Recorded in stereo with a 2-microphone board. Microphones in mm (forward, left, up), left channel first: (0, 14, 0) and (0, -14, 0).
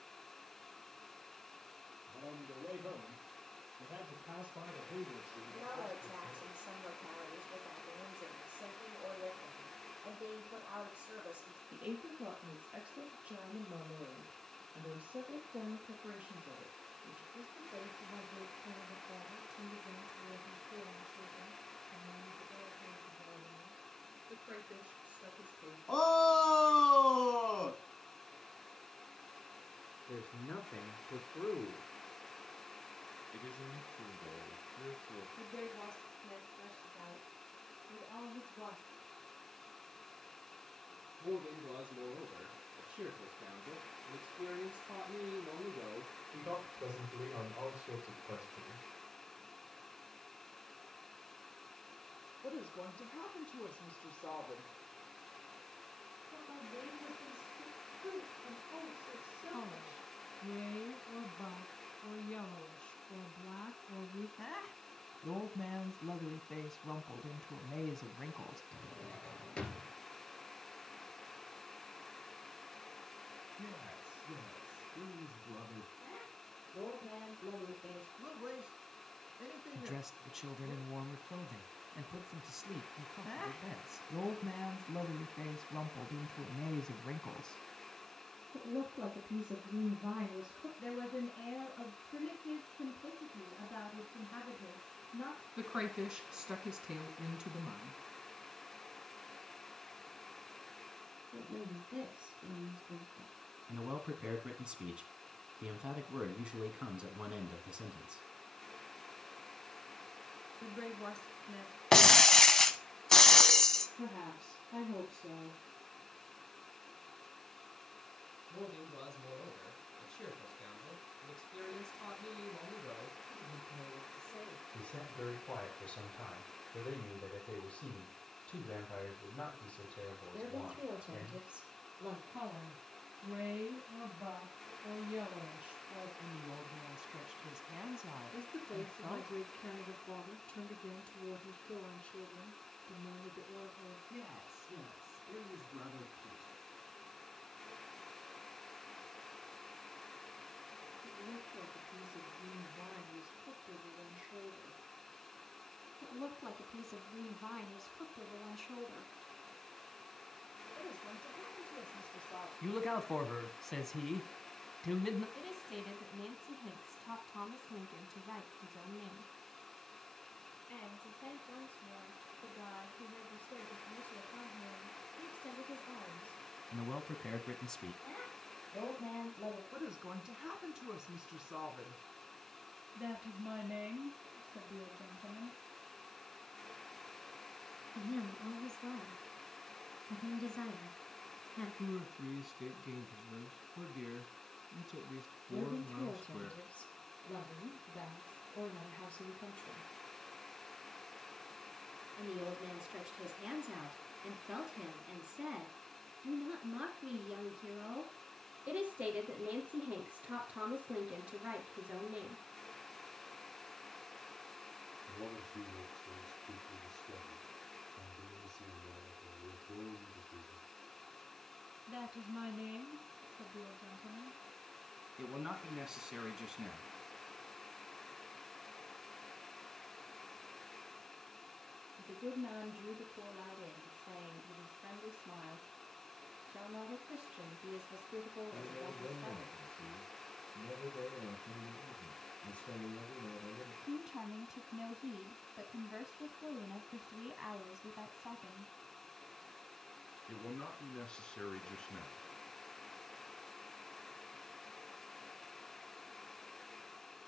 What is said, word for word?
On the way home, they had to pass by the Hayward Street. Railroad tracks in some localities were abandoned, sinking or lifting, and being put out of service. The apricot makes excellent jam and marmalade, and there are several formal preparations of it, which is the base of my great plan of the father, to the event where he poured on children, and then the bear came to garden. The crayfish stuck his face. Oh! There's nothing to prove. It is a mixing bowl of fearful. The big wasp nest rushed out with all his wasps. Morgan was, moreover, a cheerful scoundrel, an experience taught me long ago. He talked pleasantly on all sorts of questions. What is going to happen to us, Mister Salvin? Shall my maid husband speak truth and oh so selfish? Gray or buff or yellowish or black or roof. Ah! The old man's leathery face rumpled into a maze of wrinkles. Yes, yes, please, brother. Ah! The old man's leathery face. No, Grace. Anything. He dressed the children in warmer clothing and put them to sleep in comfortable ah! beds. The old man's leathery face rumpled into a maze of wrinkles. What looked like a piece of green vine was hooked. There was an air of primitive simplicity about its inhabitants, not... The crayfish stuck his tail into the mud. What note is this from Mister Scott? In a well-prepared written speech, the emphatic word usually comes at one end of the sentence. The brave wasp nest. Perhaps. I hope so. Morgan was, moreover, a cheerful scoundrel. An experience taught me long ago. He did not know what to say. He sat very quiet for some time, for they knew that if they were seen, two vampires would not be so terrible as one. There have been three alternatives. Blunt color, gray or buff or yellowish or... And the old man stretched his hands out. Is the face of my great Canada father turned again toward his Huron children? Demanded the oil-haired. Yes, yes, please, Brother Pete. What looked like a piece of green vine was hooked over one shoulder. What looked like a piece of green vine was hooked over one shoulder. What is going to happen to us, Mister Salvin? You look out for her, says he. Till midnight. It is stated that Nancy Hanks taught Thomas Lincoln to write his own name. And to thank once more the God who had bestowed his mercy upon him, he extended his arms. In a well-prepared written speech. Ah! The old man's leather. What is going to happen to us, Mister Salvin? That is my name, said the old gentleman. To him, all his life, a vain desire had... Two or three state game preserves, or deer, each at least four miles square. There have been three alternatives. London, Bath, or another house in the country. And the old man stretched his hands out and felt him and said, "Do not mock me, young hero." It is stated that Nancy Hanks taught Thomas Lincoln to write his own name. All of Phoenix was quickly discovered, and these in America were thrown into prison. That is my name, said the old gentleman. It will not be necessary just now. The good man drew the poor lad in, saying with his friendly smile, "Shall not a Christian be as hospitable as a godly Samaritan?" See, never going out in the evening, and spending every night under the... King Charming took no heed, but conversed with Rowena for three hours without stopping. It will not be necessary just now.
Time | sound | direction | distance
2.1 | a man speaking | 50° right (ahead or behind) | 4 m
5.5 | a woman speaking | 80° right | 5.5 m
11.7 | a woman speaking | 60° right (ahead or behind) | 4 m
17.3 | a woman speaking | 30° right (ahead or behind) | 2.5 m
24.3 | a woman speaking | 50° right (ahead or behind) | 3 m
25.9 | a shout | 20° left (ahead or behind) | 1.8 m
30.1 | a man speaking | 50° left (ahead or behind) | 1.8 m
33.3 | a man speaking | 55° left (ahead or behind) | 1.9 m
35.4 | a woman speaking | 30° left (ahead or behind) | 4 m
41.2 | a man speaking | 65° right (ahead or behind) | 4.5 m
46.3 | a man speaking | 75° right (ahead or behind) | 6 m
52.4 | a woman speaking | 55° left (ahead or behind) | 5.5 m
56.3 | a woman speaking | 70° right (ahead or behind) | 5.5 m
59.5 | a woman speaking | 40° left (ahead or behind) | 1.4 m
64.4 | a woman speaking | 10° left (ahead or behind) | 1.0 m
68.7 | a drawer | 40° left (ahead or behind) | 2 m
73.6 | a man speaking | 55° right (ahead or behind) | 2.5 m
76.0 | a woman speaking | 35° left (ahead or behind) | 6.5 m
78.2 | a man speaking | 40° right (ahead or behind) | 2 m
79.8 | a man speaking | 10° right (ahead or behind) | 1.0 m
83.2 | a woman speaking | 20° left (ahead or behind) | 1.0 m
88.5 | a woman speaking | 30° right (ahead or behind) | 2 m
90.8 | a woman speaking | 55° left (ahead or behind) | 2.5 m
95.6 | a woman speaking | 30° right (ahead or behind) | 1.9 m
101.3 | a woman speaking | 40° right (ahead or behind) | 3 m
103.7 | a man speaking | 40° right (ahead or behind) | 1.8 m
110.6 | a woman speaking | 25° left (ahead or behind) | 1.9 m
111.9 | breaking glass | 20° left (ahead or behind) | 0.7 m
114.0 | a woman speaking | 10° left (ahead or behind) | 3 m
118.5 | a man speaking | 20° left (ahead or behind) | 2 m
123.3 | a woman speaking | 25° left (ahead or behind) | 4.5 m
124.7 | a man speaking | 40° left (ahead or behind) | 6 m
130.3 | a woman speaking | 45° right (ahead or behind) | 4 m
132.3 | a woman speaking | 70° right (ahead or behind) | 4.5 m
136.2 | a woman speaking | 25° right (ahead or behind) | 1.2 m
138.3 | a woman speaking | 45° left (ahead or behind) | 1.7 m
144.1 | a man speaking | 20° right (ahead or behind) | 2 m
151.0 | a woman speaking | 35° right (ahead or behind) | 2.5 m
156.0 | a woman speaking | 5° left (ahead or behind) | 1.7 m
160.8 | a woman speaking | 50° left (ahead or behind) | 3 m
162.6 | a man speaking | 10° left (ahead or behind) | 1.1 m
165.3 | a woman speaking | centre (ahead or behind) | 1.6 m
170.7 | a woman speaking | 65° left (ahead or behind) | 3 m
176.7 | a man speaking | 20° left (ahead or behind) | 1.1 m
178.0 | a woman speaking | 70° left (ahead or behind) | 5 m
179.7 | a woman speaking | 25° right (ahead or behind) | 2 m
182.9 | a woman speaking | 45° right (ahead or behind) | 2.5 m
187.9 | a woman speaking | 25° left (ahead or behind) | 2 m
191.8 | a man speaking | centre (ahead or behind) | 1.3 m
195.5 | a woman speaking | 50° left (ahead or behind) | 4 m
202.2 | a woman speaking | 35° right (ahead or behind) | 2.5 m
208.7 | a woman speaking | 65° right (ahead or behind) | 2.5 m
215.1 | a man speaking | 10° left (ahead or behind) | 3 m
221.9 | a woman speaking | 40° right (ahead or behind) | 1.6 m
225.2 | a man speaking | 20° right (ahead or behind) | 1.8 m
232.0 | a woman speaking | 60° right (ahead or behind) | 4 m
238.5 | a man speaking | 45° left (ahead or behind) | 3 m
243.8 | a woman speaking | 20° right (ahead or behind) | 1.0 m
250.3 | a man speaking | 25° left (ahead or behind) | 1.8 m